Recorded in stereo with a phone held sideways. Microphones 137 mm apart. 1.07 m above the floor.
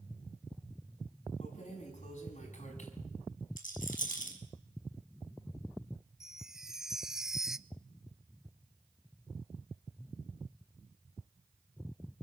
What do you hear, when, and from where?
1.4 s keys jangling: 65° left (ahead or behind), 6 m
3.6 s a rattle: 85° left, 5.5 m
6.2 s a chime: 5° right (ahead or behind), 0.6 m